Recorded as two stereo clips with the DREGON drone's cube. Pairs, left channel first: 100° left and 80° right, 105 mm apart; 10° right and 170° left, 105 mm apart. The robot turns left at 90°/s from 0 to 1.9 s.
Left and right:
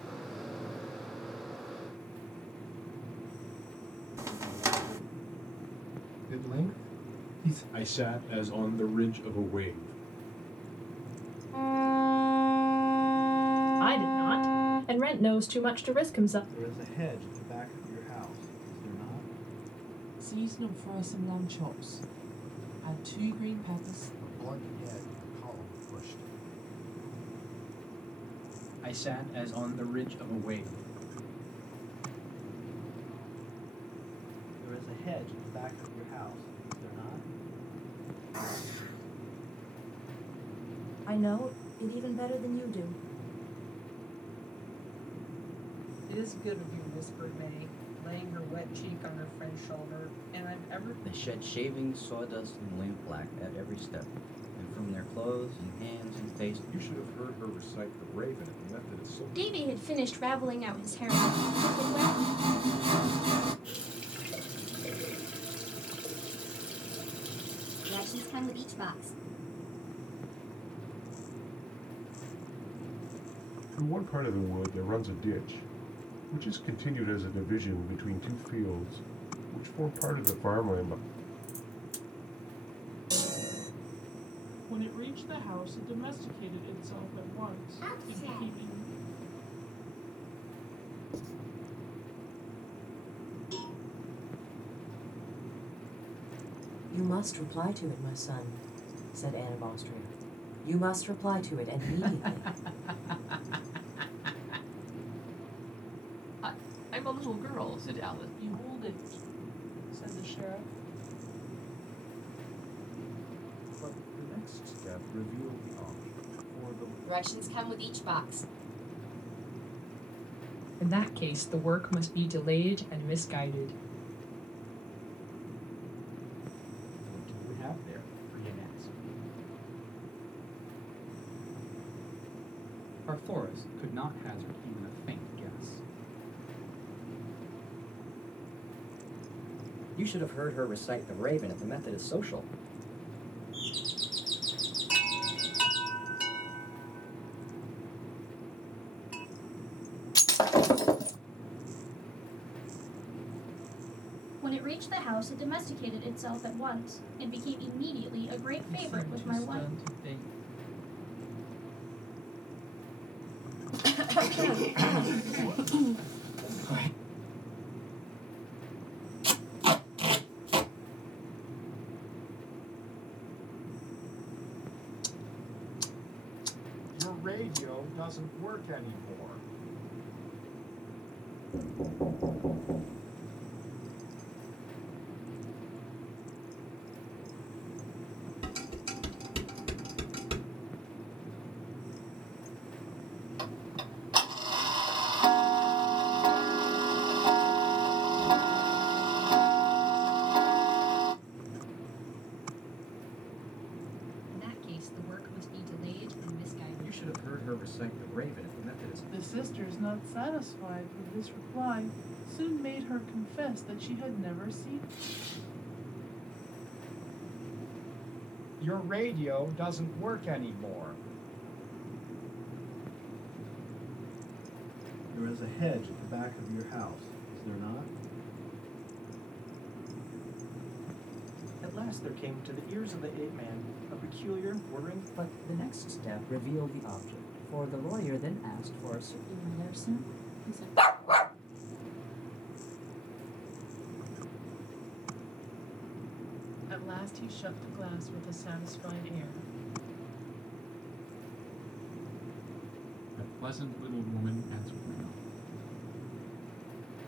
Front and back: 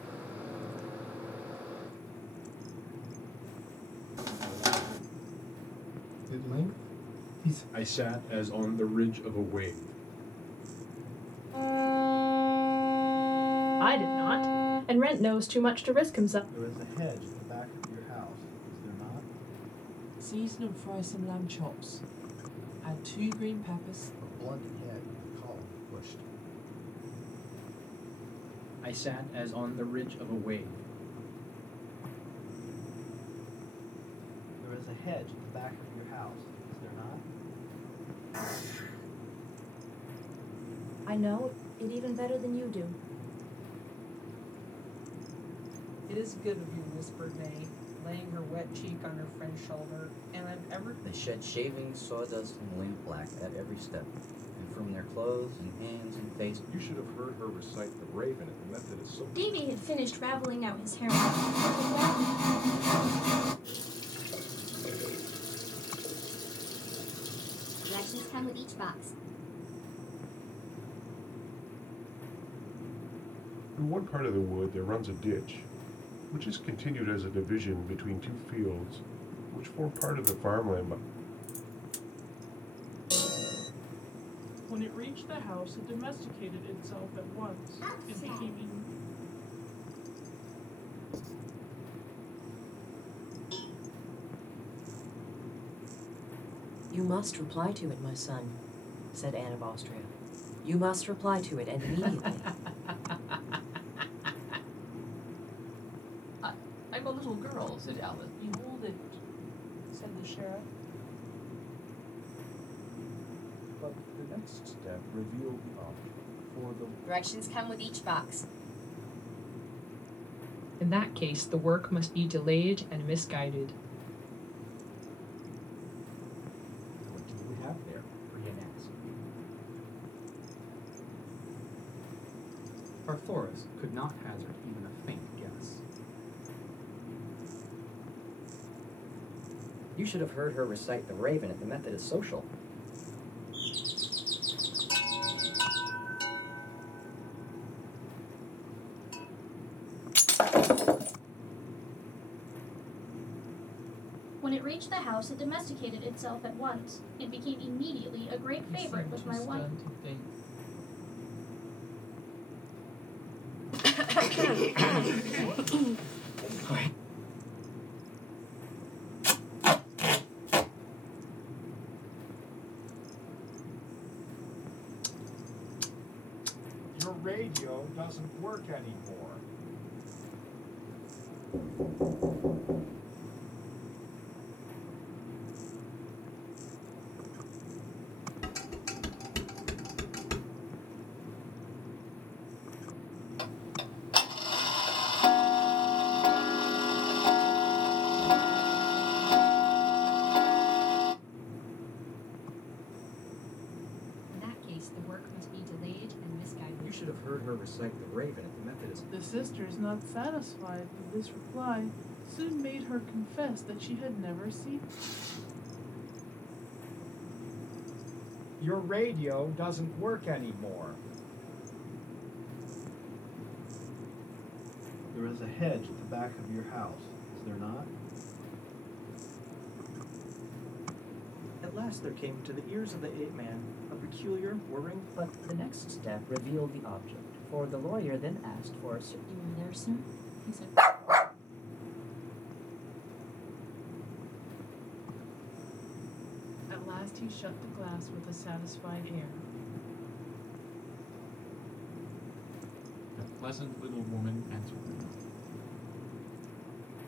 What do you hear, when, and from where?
4.2 s a crack: 135° right, 0.7 m
6.3 s a man speaking: 10° right, 2.0 m
7.7 s a man speaking: 45° left, 1.1 m
11.5 s a violin: 30° left, 1.2 m
13.8 s a woman speaking: 105° left, 1.0 m
16.5 s a man speaking: 170° right, 1.3 m
20.2 s a woman speaking: 75° right, 2 m
24.2 s a man speaking: 175° right, 1.2 m
28.8 s a man speaking: 150° right, 0.9 m
34.6 s a man speaking: 15° right, 2.0 m
38.3 s a gunshot: 50° right, 1.9 m
41.1 s a woman speaking: 115° left, 0.9 m
46.1 s a woman speaking: 95° left, 1.3 m
51.0 s a man speaking: 155° left, 0.9 m
56.7 s a man speaking: 115° left, 0.9 m
59.4 s a woman speaking: 5° left, 1.1 m
61.1 s sawing: 90° right, 1.5 m
63.6 s a running tap: 5° right, 0.7 m
67.9 s a woman speaking: 50° right, 1.0 m
73.8 s a man speaking: 75° left, 1.3 m
80.0 s a crack: 110° right, 1.7 m
83.1 s a chime: 40° right, 0.6 m
84.7 s a woman speaking: 75° right, 2 m
87.8 s a child speaking: 25° left, 1.0 m
91.1 s writing: 130° right, 0.5 m
93.5 s a cowbell: 20° right, 1.6 m
96.9 s a woman speaking: 80° left, 1.0 m
101.8 s laughter: 55° left, 1.2 m
106.4 s a man speaking: 20° left, 1.3 m
108.4 s a woman speaking: 30° left, 1.5 m
113.8 s a man speaking: 150° right, 1.3 m
117.0 s a woman speaking: 75° right, 1.6 m
120.8 s a woman speaking: 100° left, 1.0 m
127.1 s a man speaking: 5° right, 2.0 m
133.1 s a man speaking: 35° right, 0.9 m
140.0 s a man speaking: 130° left, 0.9 m
143.5 s a doorbell: 175° right, 1.3 m
144.9 s a chime: 5° right, 1.3 m
150.2 s breaking glass: 55° left, 0.7 m
154.4 s a woman speaking: 35° right, 1.9 m
158.7 s a woman speaking: 10° right, 2.0 m
163.7 s throat clearing: 85° right, 0.7 m
169.2 s tape being pulled: 80° right, 1.0 m
175.0 s ticking: 60° left, 0.6 m
176.9 s a man speaking: 80° right, 2 m
181.5 s knocking: 75° left, 0.7 m
188.4 s dishes clattering: 65° right, 1.4 m
193.4 s ticking: 45° right, 0.7 m
204.3 s a woman speaking: 15° right, 1.5 m
206.8 s a man speaking: 160° left, 1.6 m
209.1 s a woman speaking: 140° right, 0.9 m
214.9 s tearing paper: 40° right, 1.5 m
218.6 s a man speaking: 10° right, 0.9 m
225.1 s a man speaking: 75° right, 1.3 m
231.6 s a man speaking: 135° right, 1.0 m
235.2 s a man speaking: 55° left, 1.2 m
239.3 s a woman speaking: 100° right, 1.6 m
240.8 s a dog barking: 110° left, 0.6 m
246.7 s a woman speaking: 5° left, 1.1 m
253.2 s a man speaking: 80° right, 2 m